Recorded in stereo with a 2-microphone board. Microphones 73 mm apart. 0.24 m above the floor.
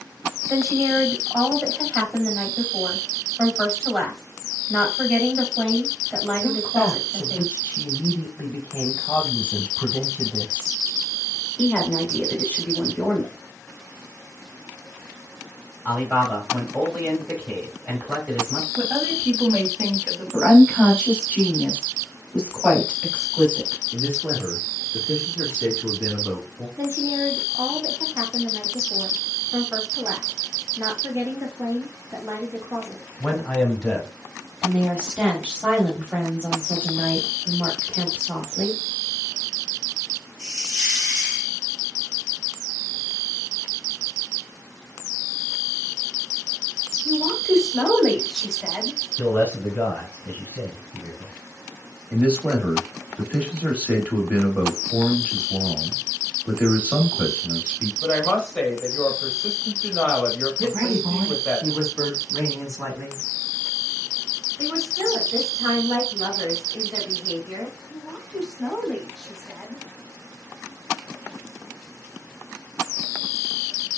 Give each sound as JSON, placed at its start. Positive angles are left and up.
{"t": 0.5, "sound": "a woman speaking", "side_deg": -10, "distance_m": 1.6}
{"t": 6.4, "sound": "a woman speaking", "side_deg": 25, "distance_m": 1.0}
{"t": 11.6, "sound": "a woman speaking", "side_deg": 15, "distance_m": 1.0}
{"t": 15.8, "sound": "a man speaking", "side_deg": -20, "distance_m": 1.6}
{"t": 18.8, "sound": "a woman speaking", "side_deg": -35, "distance_m": 1.6}
{"t": 20.3, "sound": "a woman speaking", "side_deg": -10, "distance_m": 1.4}
{"t": 23.9, "sound": "a man speaking", "side_deg": -35, "distance_m": 1.3}
{"t": 26.8, "sound": "a woman speaking", "side_deg": -40, "distance_m": 1.2}
{"t": 33.2, "sound": "a man speaking", "side_deg": 15, "distance_m": 1.2}
{"t": 34.6, "sound": "a woman speaking", "side_deg": -20, "distance_m": 1.0}
{"t": 40.4, "sound": "a hiss", "side_deg": -15, "distance_m": 1.4}
{"t": 47.0, "sound": "a woman speaking", "side_deg": -5, "distance_m": 1.0}
{"t": 49.2, "sound": "a man speaking", "side_deg": 25, "distance_m": 1.7}
{"t": 52.1, "sound": "a man speaking", "side_deg": -15, "distance_m": 1.0}
{"t": 58.0, "sound": "a woman speaking", "side_deg": 10, "distance_m": 1.0}
{"t": 60.6, "sound": "a man speaking", "side_deg": -50, "distance_m": 2.0}
{"t": 64.6, "sound": "a woman speaking", "side_deg": -55, "distance_m": 2.5}
{"t": 67.9, "sound": "a woman speaking", "side_deg": -5, "distance_m": 1.5}